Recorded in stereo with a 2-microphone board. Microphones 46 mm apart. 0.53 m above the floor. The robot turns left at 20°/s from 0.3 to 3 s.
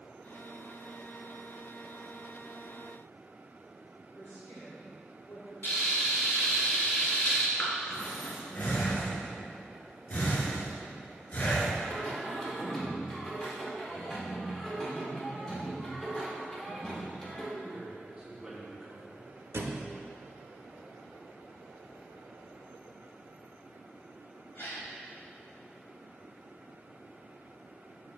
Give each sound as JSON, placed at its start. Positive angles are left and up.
{"t": 4.2, "sound": "a woman speaking", "side_deg": 60, "distance_m": 2.0}
{"t": 5.6, "sound": "frying", "side_deg": 50, "distance_m": 1.7}
{"t": 7.5, "sound": "breathing", "side_deg": 40, "distance_m": 1.5}
{"t": 11.8, "sound": "singing", "side_deg": 20, "distance_m": 1.8}
{"t": 17.6, "sound": "a man speaking", "side_deg": -20, "distance_m": 2.0}
{"t": 19.5, "sound": "a thud", "side_deg": -65, "distance_m": 0.6}
{"t": 24.6, "sound": "a gasp", "side_deg": 55, "distance_m": 1.2}